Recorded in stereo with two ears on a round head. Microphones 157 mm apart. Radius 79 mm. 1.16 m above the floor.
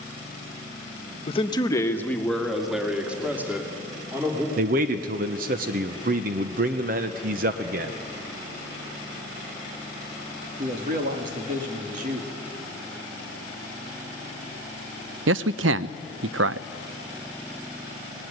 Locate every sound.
1.3 s a man speaking: 35° left (ahead or behind), 1.2 m; by 4.5 s 15° right (ahead or behind), 3.5 m
4.6 s a man speaking: 50° right (ahead or behind), 0.8 m
10.6 s a man speaking: 50° right (ahead or behind), 2.5 m
15.3 s a man speaking: 75° right (ahead or behind), 0.6 m